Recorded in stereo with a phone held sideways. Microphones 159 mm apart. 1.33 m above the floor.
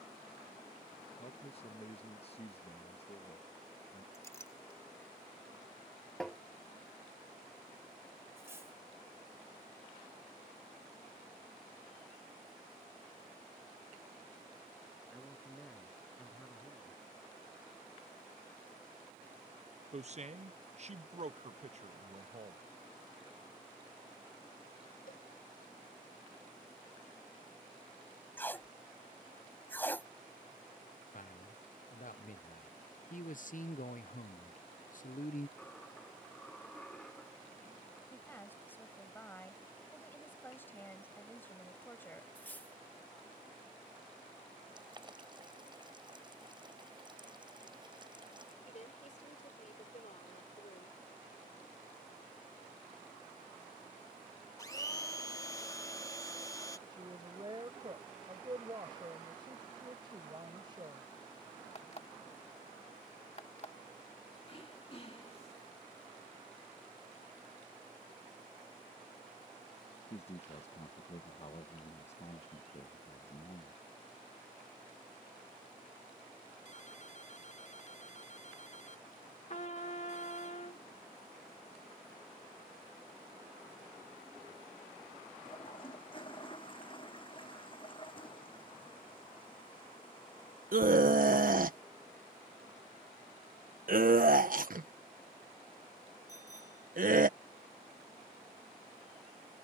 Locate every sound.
1.2 s a man speaking: 40° left (ahead or behind)
4.1 s a clink: 15° left (ahead or behind)
6.2 s tapping: 5° left (ahead or behind)
8.4 s cutlery clinking: 15° right (ahead or behind)
15.1 s a man speaking: 5° left (ahead or behind)
19.9 s a man speaking: 45° right (ahead or behind)
25.1 s a cowbell: 70° left (ahead or behind)
28.4 s tape being pulled: 15° left (ahead or behind)
31.1 s a man speaking: 60° left (ahead or behind)
35.6 s a dropped coin: 5° left (ahead or behind)
38.1 s a woman speaking: 15° left (ahead or behind)
42.4 s cutlery clinking: 10° left (ahead or behind)
44.8 s boiling: 30° right (ahead or behind)
48.6 s a woman speaking: 50° left (ahead or behind)
54.6 s a blender: 20° left (ahead or behind)
56.9 s a woman speaking: 30° right (ahead or behind)
61.8 s an alarm clock: 45° left (ahead or behind)
64.5 s throat clearing: 40° left (ahead or behind)
70.1 s a man speaking: 45° left (ahead or behind)
76.7 s a ringtone: 50° left (ahead or behind)
79.5 s a trumpet: 50° left (ahead or behind)
85.4 s a toilet flushing: 35° left (ahead or behind)
90.7 s a scream: 65° right (ahead or behind)
96.3 s a bicycle bell: 25° left (ahead or behind)